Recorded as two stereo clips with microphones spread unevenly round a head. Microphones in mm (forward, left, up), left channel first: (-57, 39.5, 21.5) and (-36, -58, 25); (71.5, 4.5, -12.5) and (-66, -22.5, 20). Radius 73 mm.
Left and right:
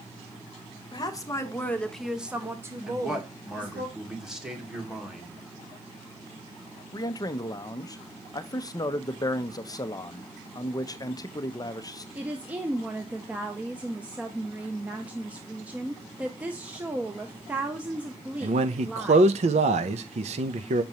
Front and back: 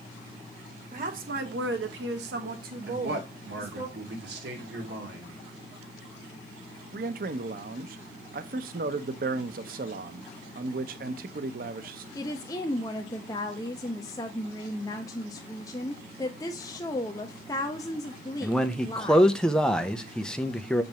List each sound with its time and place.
0.9 s a woman speaking: 150° left, 1.7 m; by 3.9 s 115° right, 2.5 m
2.9 s a man speaking: 160° right, 2.5 m
6.9 s a man speaking: 155° left, 0.7 m
12.2 s a woman speaking: 5° right, 0.7 m
18.4 s a man speaking: 70° right, 0.8 m